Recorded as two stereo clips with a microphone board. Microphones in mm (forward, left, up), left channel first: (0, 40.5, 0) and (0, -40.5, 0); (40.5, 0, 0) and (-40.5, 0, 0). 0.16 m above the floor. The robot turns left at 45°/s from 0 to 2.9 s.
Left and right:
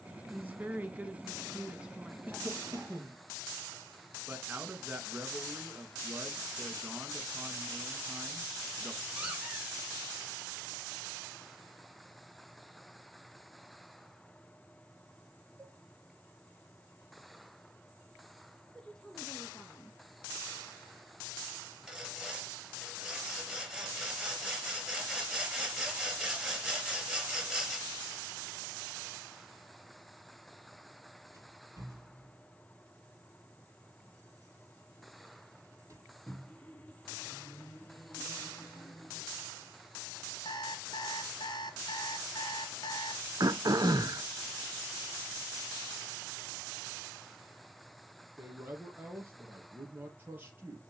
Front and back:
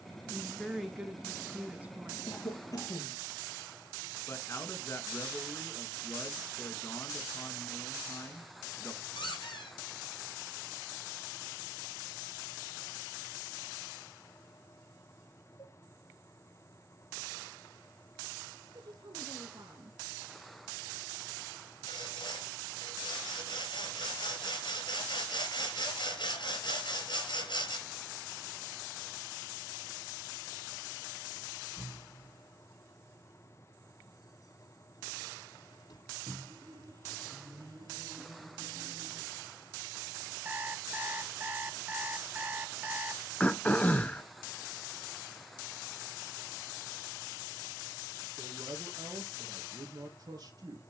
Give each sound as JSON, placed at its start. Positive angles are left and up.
{"t": 0.3, "sound": "a woman speaking", "azimuth_deg": -75, "distance_m": 1.3}
{"t": 2.3, "sound": "a cough", "azimuth_deg": -20, "distance_m": 4.0}
{"t": 4.3, "sound": "a man speaking", "azimuth_deg": -35, "distance_m": 1.9}
{"t": 9.2, "sound": "a squeak", "azimuth_deg": -15, "distance_m": 4.0}
{"t": 15.6, "sound": "a cowbell", "azimuth_deg": -30, "distance_m": 5.5}
{"t": 18.6, "sound": "a woman speaking", "azimuth_deg": 175, "distance_m": 2.5}
{"t": 21.9, "sound": "sawing", "azimuth_deg": -10, "distance_m": 4.0}
{"t": 31.3, "sound": "a rattle", "azimuth_deg": -40, "distance_m": 7.0}
{"t": 36.3, "sound": "a microwave", "azimuth_deg": 160, "distance_m": 1.5}
{"t": 40.5, "sound": "an alarm clock", "azimuth_deg": 115, "distance_m": 1.4}
{"t": 43.4, "sound": "throat clearing", "azimuth_deg": -70, "distance_m": 0.8}
{"t": 48.4, "sound": "a man speaking", "azimuth_deg": -155, "distance_m": 3.0}